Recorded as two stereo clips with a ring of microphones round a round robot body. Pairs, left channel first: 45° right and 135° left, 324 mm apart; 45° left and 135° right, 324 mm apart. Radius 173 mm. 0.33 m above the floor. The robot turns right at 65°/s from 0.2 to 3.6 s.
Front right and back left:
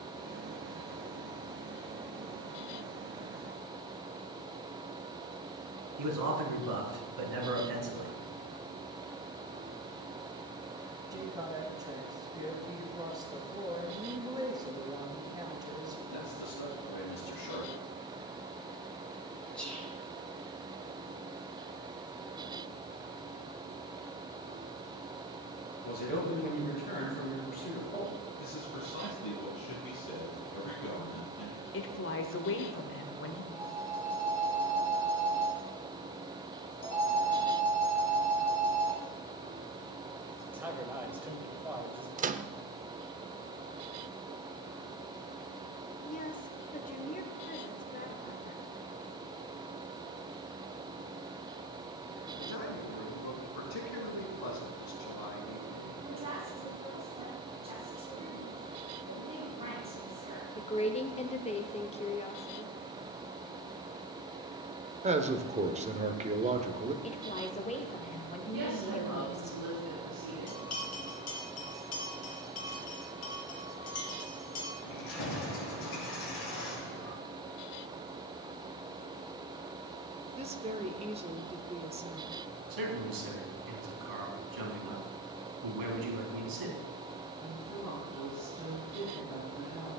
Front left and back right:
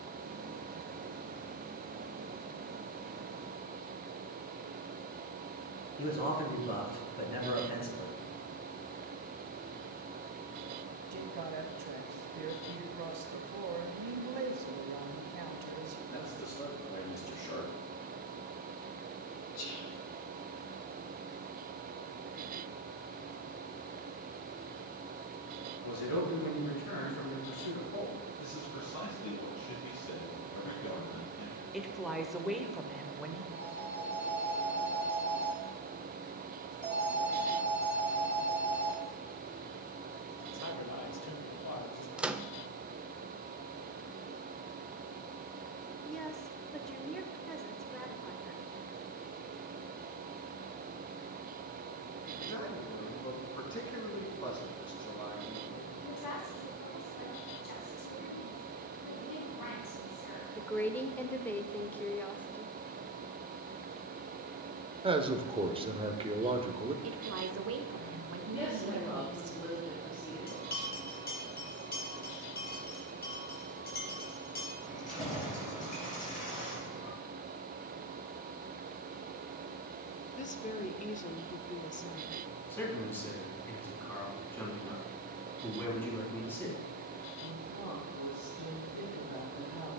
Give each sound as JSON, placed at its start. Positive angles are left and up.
{"t": 6.0, "sound": "a man speaking", "azimuth_deg": 110, "distance_m": 4.0}
{"t": 11.1, "sound": "a woman speaking", "azimuth_deg": -145, "distance_m": 2.5}
{"t": 16.1, "sound": "a man speaking", "azimuth_deg": -20, "distance_m": 6.0}
{"t": 19.6, "sound": "whispering", "azimuth_deg": 40, "distance_m": 4.0}
{"t": 25.8, "sound": "a man speaking", "azimuth_deg": 20, "distance_m": 5.5}
{"t": 28.4, "sound": "a man speaking", "azimuth_deg": 0, "distance_m": 3.0}
{"t": 31.7, "sound": "a woman speaking", "azimuth_deg": -45, "distance_m": 1.4}
{"t": 33.5, "sound": "a phone ringing", "azimuth_deg": -30, "distance_m": 4.0}
{"t": 40.5, "sound": "a man speaking", "azimuth_deg": 50, "distance_m": 2.0}
{"t": 42.2, "sound": "a microwave", "azimuth_deg": 145, "distance_m": 0.6}
{"t": 46.0, "sound": "a woman speaking", "azimuth_deg": -40, "distance_m": 1.4}
{"t": 52.4, "sound": "a man speaking", "azimuth_deg": -30, "distance_m": 4.0}
{"t": 56.0, "sound": "a woman speaking", "azimuth_deg": 65, "distance_m": 3.0}
{"t": 60.5, "sound": "a woman speaking", "azimuth_deg": -30, "distance_m": 1.0}
{"t": 65.0, "sound": "a man speaking", "azimuth_deg": 175, "distance_m": 1.2}
{"t": 67.0, "sound": "a woman speaking", "azimuth_deg": -110, "distance_m": 1.5}
{"t": 68.5, "sound": "a woman speaking", "azimuth_deg": 120, "distance_m": 4.5}
{"t": 70.5, "sound": "a bell", "azimuth_deg": -15, "distance_m": 2.5}
{"t": 74.8, "sound": "keys jangling", "azimuth_deg": -25, "distance_m": 5.0}
{"t": 80.4, "sound": "a woman speaking", "azimuth_deg": 85, "distance_m": 1.1}
{"t": 82.7, "sound": "a man speaking", "azimuth_deg": 130, "distance_m": 3.5}
{"t": 87.4, "sound": "a woman speaking", "azimuth_deg": 40, "distance_m": 4.5}